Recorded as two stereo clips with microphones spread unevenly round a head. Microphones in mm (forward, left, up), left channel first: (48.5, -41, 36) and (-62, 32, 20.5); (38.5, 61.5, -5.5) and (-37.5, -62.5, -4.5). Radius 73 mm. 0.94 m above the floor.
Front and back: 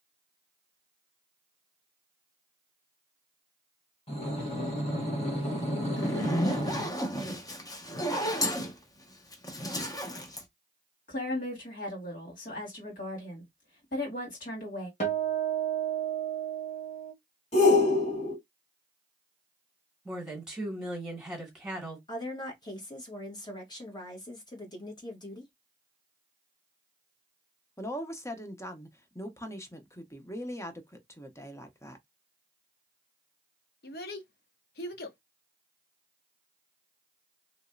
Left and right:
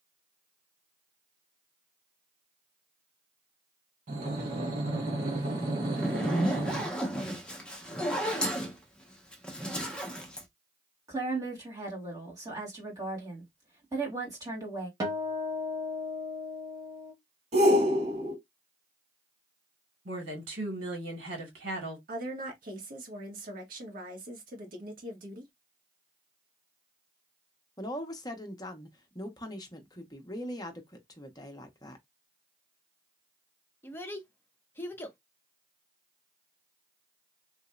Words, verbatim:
Clara moved her head a little so as to regard him, but at once turned away. More than two million head of cattle. Are there not cases where insurrection rises to the dignity of duty? When all was said and done, no punishment could be really adequate to a day like that. You ready? Here we go.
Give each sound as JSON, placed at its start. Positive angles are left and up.
{"t": 4.1, "sound": "breathing", "azimuth_deg": -80, "distance_m": 1.7}
{"t": 6.0, "sound": "a zipper", "azimuth_deg": -10, "distance_m": 0.8}
{"t": 11.1, "sound": "a woman speaking", "azimuth_deg": -55, "distance_m": 2.0}
{"t": 15.0, "sound": "a guitar", "azimuth_deg": -60, "distance_m": 1.1}
{"t": 17.5, "sound": "a shout", "azimuth_deg": -75, "distance_m": 2.5}
{"t": 20.1, "sound": "a woman speaking", "azimuth_deg": -130, "distance_m": 2.0}
{"t": 22.1, "sound": "a woman speaking", "azimuth_deg": -95, "distance_m": 1.5}
{"t": 27.8, "sound": "a woman speaking", "azimuth_deg": 25, "distance_m": 0.6}
{"t": 33.8, "sound": "a child speaking", "azimuth_deg": -20, "distance_m": 0.7}